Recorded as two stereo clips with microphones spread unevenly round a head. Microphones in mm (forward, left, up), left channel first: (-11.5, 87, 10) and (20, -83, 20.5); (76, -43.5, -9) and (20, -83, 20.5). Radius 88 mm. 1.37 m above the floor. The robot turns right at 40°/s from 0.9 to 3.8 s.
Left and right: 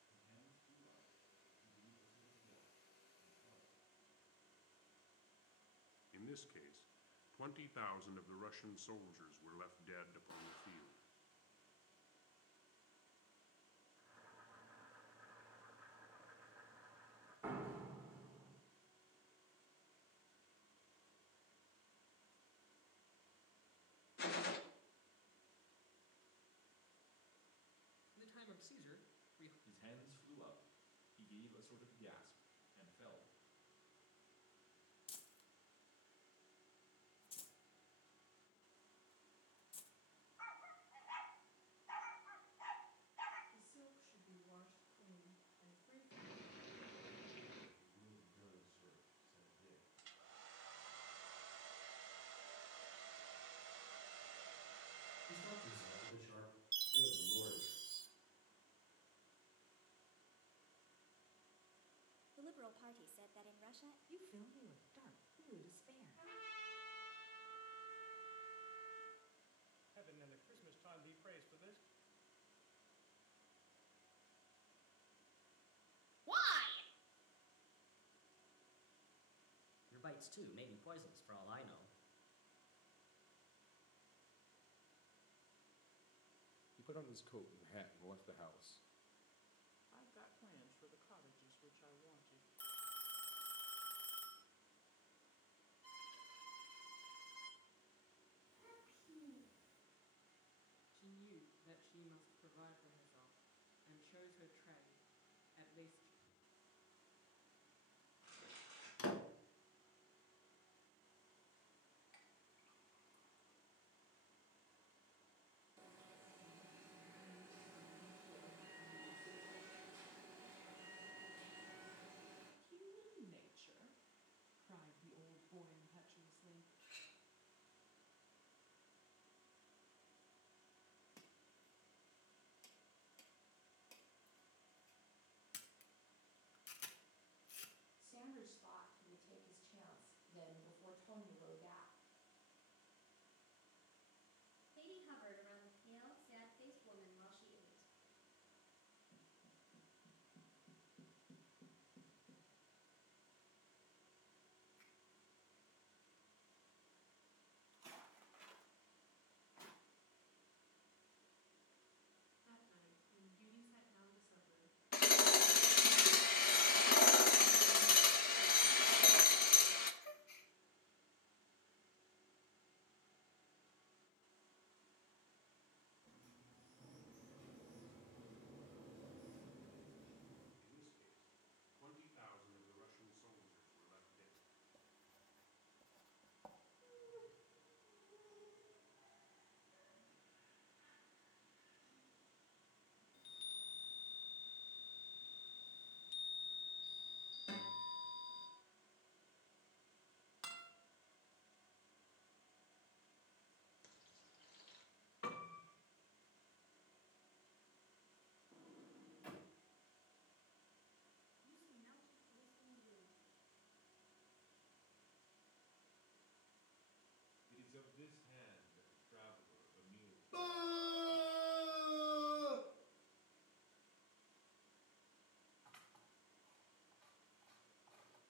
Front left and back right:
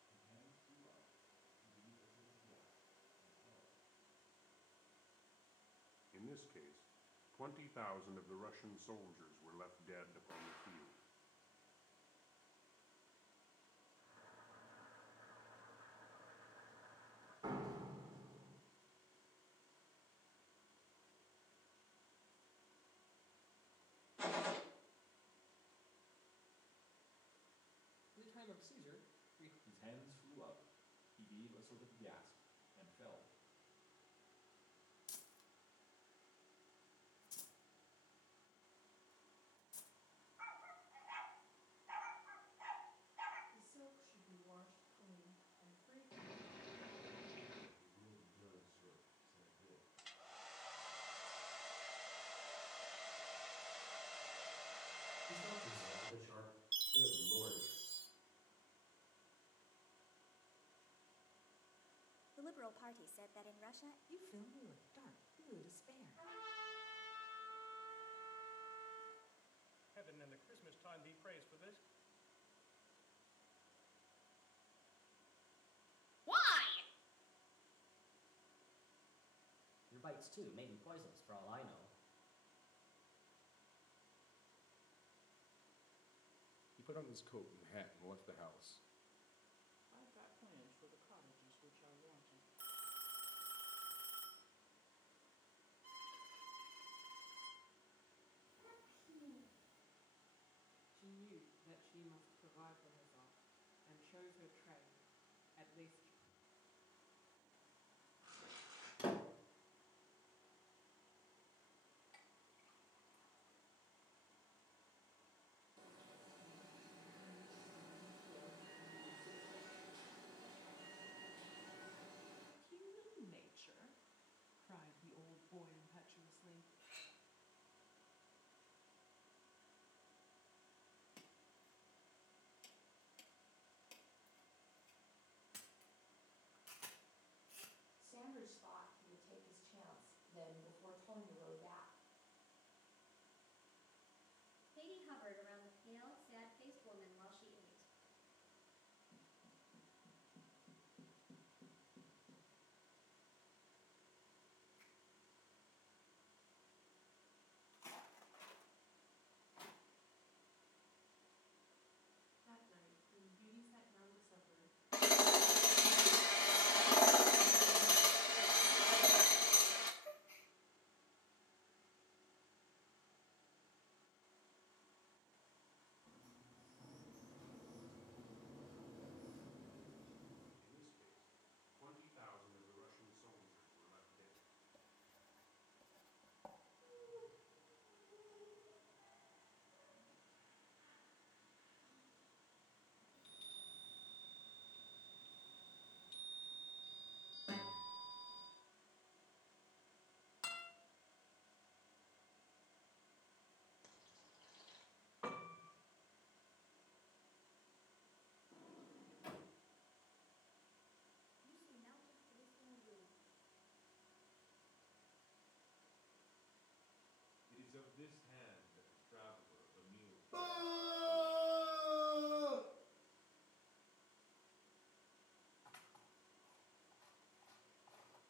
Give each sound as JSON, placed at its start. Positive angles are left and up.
{"t": 0.1, "sound": "a man speaking", "azimuth_deg": 80, "distance_m": 3.5}
{"t": 6.1, "sound": "a man speaking", "azimuth_deg": 120, "distance_m": 0.6}
{"t": 10.3, "sound": "an explosion", "azimuth_deg": 145, "distance_m": 0.8}
{"t": 14.0, "sound": "boiling", "azimuth_deg": -160, "distance_m": 5.0}
{"t": 17.4, "sound": "a door slam", "azimuth_deg": -160, "distance_m": 1.3}
{"t": 24.2, "sound": "a gunshot", "azimuth_deg": 135, "distance_m": 0.7}
{"t": 28.2, "sound": "a man speaking", "azimuth_deg": 85, "distance_m": 1.1}
{"t": 29.6, "sound": "a man speaking", "azimuth_deg": 100, "distance_m": 2.0}
{"t": 35.1, "sound": "crumpling", "azimuth_deg": 40, "distance_m": 0.6}
{"t": 40.4, "sound": "a dog barking", "azimuth_deg": 175, "distance_m": 1.2}
{"t": 43.5, "sound": "a woman speaking", "azimuth_deg": 150, "distance_m": 4.5}
{"t": 46.1, "sound": "boiling", "azimuth_deg": 75, "distance_m": 1.8}
{"t": 47.8, "sound": "a man speaking", "azimuth_deg": -175, "distance_m": 6.0}
{"t": 50.0, "sound": "a hair dryer", "azimuth_deg": -55, "distance_m": 0.8}
{"t": 55.3, "sound": "a man speaking", "azimuth_deg": 130, "distance_m": 5.5}
{"t": 56.7, "sound": "a chime", "azimuth_deg": -150, "distance_m": 0.7}
{"t": 62.4, "sound": "a woman speaking", "azimuth_deg": -20, "distance_m": 0.8}
{"t": 64.1, "sound": "a woman speaking", "azimuth_deg": 5, "distance_m": 1.7}
{"t": 66.2, "sound": "a trumpet", "azimuth_deg": 150, "distance_m": 6.5}
{"t": 70.0, "sound": "a man speaking", "azimuth_deg": -10, "distance_m": 1.4}
{"t": 76.3, "sound": "a shout", "azimuth_deg": -10, "distance_m": 0.9}
{"t": 79.9, "sound": "a man speaking", "azimuth_deg": 85, "distance_m": 1.1}
{"t": 86.8, "sound": "a man speaking", "azimuth_deg": 35, "distance_m": 0.7}
{"t": 89.9, "sound": "a woman speaking", "azimuth_deg": 170, "distance_m": 1.0}
{"t": 92.6, "sound": "a phone ringing", "azimuth_deg": 180, "distance_m": 0.6}
{"t": 95.8, "sound": "a violin", "azimuth_deg": 105, "distance_m": 5.0}
{"t": 98.5, "sound": "a child speaking", "azimuth_deg": -170, "distance_m": 7.0}
{"t": 100.9, "sound": "a woman speaking", "azimuth_deg": 85, "distance_m": 1.6}
{"t": 106.2, "sound": "crumpling", "azimuth_deg": 165, "distance_m": 5.5}
{"t": 109.0, "sound": "a door slam", "azimuth_deg": 95, "distance_m": 1.0}
{"t": 112.1, "sound": "a clink", "azimuth_deg": 60, "distance_m": 1.7}
{"t": 115.8, "sound": "an alarm", "azimuth_deg": -155, "distance_m": 3.0}
{"t": 122.6, "sound": "a woman speaking", "azimuth_deg": -5, "distance_m": 2.0}
{"t": 126.8, "sound": "a clink", "azimuth_deg": 110, "distance_m": 4.0}
{"t": 131.2, "sound": "chopping", "azimuth_deg": 30, "distance_m": 1.4}
{"t": 135.5, "sound": "a camera shutter", "azimuth_deg": 120, "distance_m": 0.8}
{"t": 138.0, "sound": "a woman speaking", "azimuth_deg": 145, "distance_m": 6.5}
{"t": 144.8, "sound": "a woman speaking", "azimuth_deg": 65, "distance_m": 3.5}
{"t": 149.1, "sound": "footsteps", "azimuth_deg": 105, "distance_m": 2.0}
{"t": 154.8, "sound": "a finger snap", "azimuth_deg": 95, "distance_m": 3.5}
{"t": 157.7, "sound": "footsteps", "azimuth_deg": -20, "distance_m": 2.0}
{"t": 162.4, "sound": "a woman speaking", "azimuth_deg": 110, "distance_m": 4.0}
{"t": 164.9, "sound": "hammering", "azimuth_deg": 100, "distance_m": 0.7}
{"t": 170.0, "sound": "a gasp", "azimuth_deg": 85, "distance_m": 0.8}
{"t": 176.0, "sound": "a sliding door", "azimuth_deg": 180, "distance_m": 6.5}
{"t": 180.6, "sound": "a man speaking", "azimuth_deg": 170, "distance_m": 4.0}
{"t": 184.3, "sound": "writing", "azimuth_deg": -160, "distance_m": 0.9}
{"t": 186.8, "sound": "laughter", "azimuth_deg": 175, "distance_m": 5.5}
{"t": 193.1, "sound": "a chime", "azimuth_deg": 85, "distance_m": 1.3}
{"t": 197.5, "sound": "a guitar", "azimuth_deg": 160, "distance_m": 5.0}
{"t": 200.4, "sound": "a guitar", "azimuth_deg": 15, "distance_m": 3.0}
{"t": 203.8, "sound": "frying", "azimuth_deg": 100, "distance_m": 1.3}
{"t": 205.2, "sound": "a piano", "azimuth_deg": 140, "distance_m": 1.2}
{"t": 208.5, "sound": "a sliding door", "azimuth_deg": 15, "distance_m": 1.8}
{"t": 211.4, "sound": "a woman speaking", "azimuth_deg": 80, "distance_m": 5.0}
{"t": 217.5, "sound": "a man speaking", "azimuth_deg": 45, "distance_m": 2.0}
{"t": 220.3, "sound": "a scream", "azimuth_deg": 135, "distance_m": 2.5}
{"t": 225.7, "sound": "scissors", "azimuth_deg": 15, "distance_m": 3.0}